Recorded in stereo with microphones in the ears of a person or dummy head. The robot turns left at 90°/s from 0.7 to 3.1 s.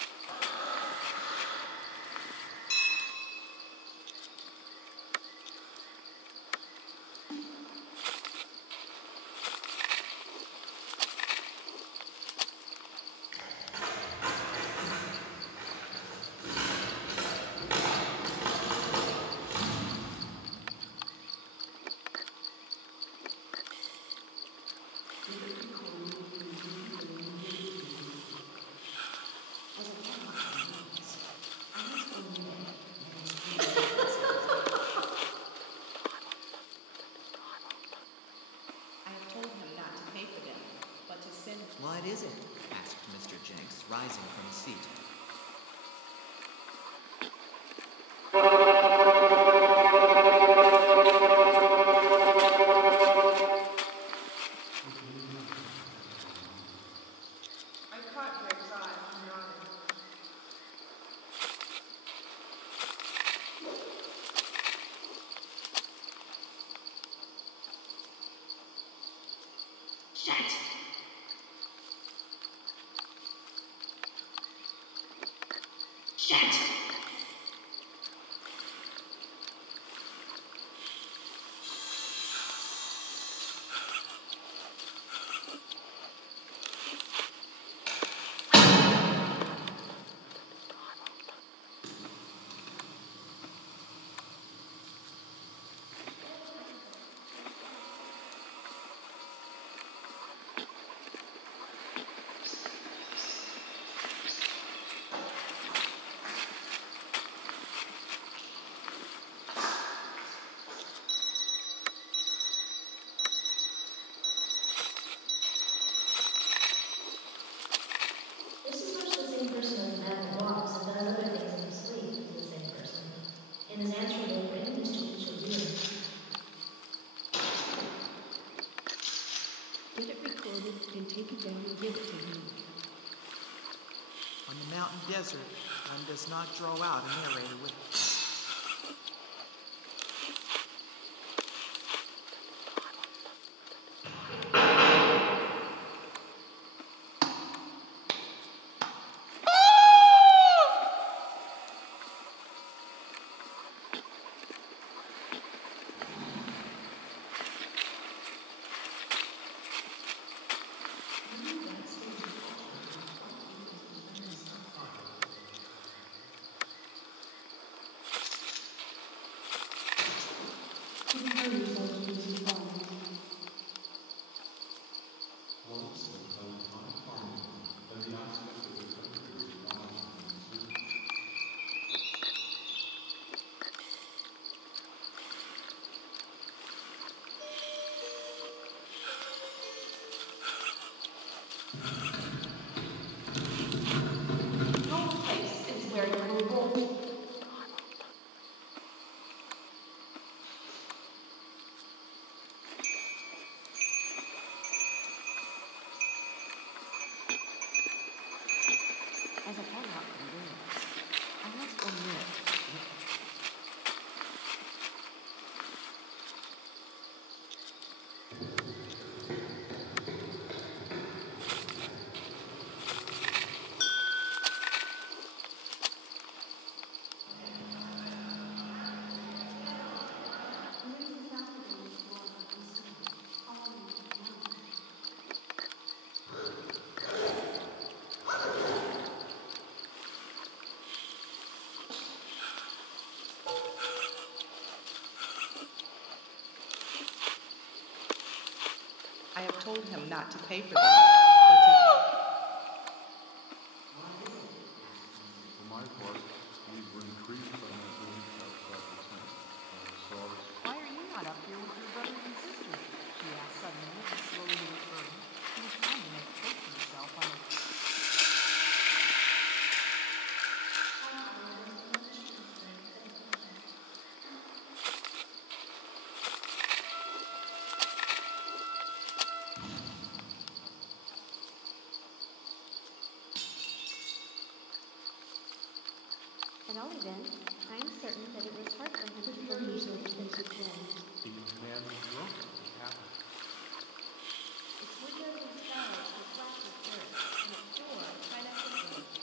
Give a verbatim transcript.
What is it? Asked Mister Jenks, rising from his seat. I caught Drake's eye and nodded. Shit! Shit! Just as much the same person as a man that walks and does other things in his sleep is the same person, in the natural way for any mischief he shall do in it. Get it recorded and take it down and give it to him. On the mountain desert, one does not draw out a narrator with... Learning backstage culture about what people's defense are. Fine, we'll take a recording of it. Prepare yourselves to be surprised. Once, in a California farming town, then the aspect of the country was wild and uncertain. Your place is where you were born. As I fall out from words, I must omit it. There is a fascinating flora and stuff, all in one. I have told him not to pay for them, but to... What is it? Asked Mister For my part, we were increased by my brilliance outside the tent. When I saw us... Why are you not up here with your brothers and sisters? She asked suddenly of the slowly returning, who was trying to make a place for himself on the... Have all of us learned these things in the place? At all events, I am certain that it was hard for him Prepare to believe... yourself to be surprised. The young man was drunk with happiness. Its windows and skylights were flat with dirt, and its door tied up with dirt.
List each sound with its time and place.
0.3 s breathing: 160° left, 1.9 m; by 1.8 s 65° left, 1.9 m
2.7 s a bell: 85° left, 4.5 m; by 3.1 s 50° left, 4.5 m
7.3 s a snare drum: 15° left (ahead or behind), 1.4 m
13.3 s a squeak: 15° right (ahead or behind), 2 m
19.6 s an explosion: centre (ahead or behind), 4.5 m
25.2 s a woman speaking: 85° right, 3.5 m
29.8 s a woman speaking: 80° right, 2.5 m
33.6 s a giggle: 85° right, 1.6 m
39.0 s a woman speaking: 40° right (ahead or behind), 1.9 m
41.8 s a man speaking: 65° left (ahead or behind), 0.9 m
48.3 s a violin: 15° right (ahead or behind), 0.5 m
54.8 s a man speaking: 20° right (ahead or behind), 6 m
57.9 s a woman speaking: 5° left (ahead or behind), 3.5 m
63.6 s a whoosh: 25° left (ahead or behind), 3 m
70.2 s a shout: 55° left (ahead or behind), 1.0 m
76.2 s a shout: 50° left (ahead or behind), 1.5 m
81.6 s sawing: 45° left (ahead or behind), 5 m
87.9 s a rattle: 10° left (ahead or behind), 4.5 m
91.8 s a running tap: 60° right (ahead or behind), 2.5 m
96.2 s a woman speaking: 50° right (ahead or behind), 1.9 m
102.4 s a bird: 10° right (ahead or behind), 2.5 m
105.1 s footsteps: 25° right (ahead or behind), 4 m; by 111.0 s 10° left (ahead or behind), 6.5 m
111.1 s an alarm clock: 30° right (ahead or behind), 1.4 m
118.6 s a woman speaking: 30° right (ahead or behind), 5.5 m
125.5 s a gunshot: 45° left (ahead or behind), 1.9 m
129.9 s a woman speaking: 50° right (ahead or behind), 1.0 m
134.5 s a man speaking: 85° left, 0.7 m
137.9 s breaking glass: centre (ahead or behind), 3.5 m
144.0 s hammering: 15° left (ahead or behind), 5 m
147.2 s a clap: 45° right (ahead or behind), 0.6 m
149.5 s a scream: centre (ahead or behind), 0.7 m
155.9 s a drawer: 10° right (ahead or behind), 1.0 m
161.3 s a woman speaking: 75° left (ahead or behind), 3.5 m
164.7 s a man speaking: 35° right (ahead or behind), 4.5 m
168.2 s a gunshot: 65° left (ahead or behind), 1.2 m
171.1 s a woman speaking: 5° left (ahead or behind), 5 m
175.6 s a man speaking: 30° left (ahead or behind), 6 m
180.7 s a bird: 60° left (ahead or behind), 1.1 m
187.4 s a doorbell: 15° left (ahead or behind), 3.5 m
191.7 s cutlery clinking: 65° left (ahead or behind), 2.5 m
194.8 s a woman speaking: centre (ahead or behind), 3.5 m
196.8 s a snare drum: 20° right (ahead or behind), 0.7 m
200.4 s tape being pulled: 15° left (ahead or behind), 1.6 m
202.8 s a bell: 70° right (ahead or behind), 3 m
209.4 s a woman speaking: 20° left (ahead or behind), 0.9 m
211.8 s a crack: 45° left (ahead or behind), 0.8 m
218.3 s running footsteps: 20° right (ahead or behind), 4 m; by 223.7 s 5° left (ahead or behind), 9.5 m
223.8 s a bell: 70° left (ahead or behind), 0.5 m
227.3 s a microwave: 45° right (ahead or behind), 1.2 m
230.8 s a woman speaking: 20° right (ahead or behind), 5.5 m
236.3 s a zipper: 75° left (ahead or behind), 3.5 m
241.9 s a snare drum: 30° right (ahead or behind), 1.3 m
243.5 s dishes clattering: 70° right (ahead or behind), 2.5 m
249.3 s a woman speaking: centre (ahead or behind), 1.0 m
250.8 s a scream: 25° left (ahead or behind), 0.8 m
253.9 s a man speaking: 30° right (ahead or behind), 4 m
255.6 s a man speaking: 30° left (ahead or behind), 1.5 m
260.6 s a woman speaking: 10° left (ahead or behind), 0.9 m
267.5 s frying: 50° left (ahead or behind), 0.8 m
271.0 s a woman speaking: 55° right (ahead or behind), 4 m
276.8 s a trumpet: 20° right (ahead or behind), 0.9 m
279.6 s an explosion: centre (ahead or behind), 2 m
283.4 s dishes clattering: 45° right (ahead or behind), 1.4 m
286.7 s a woman speaking: 10° right (ahead or behind), 1.0 m
289.3 s a woman speaking: 40° right (ahead or behind), 1.8 m
291.2 s a man speaking: 20° left (ahead or behind), 1.0 m
294.8 s a woman speaking: 55° right (ahead or behind), 1.6 m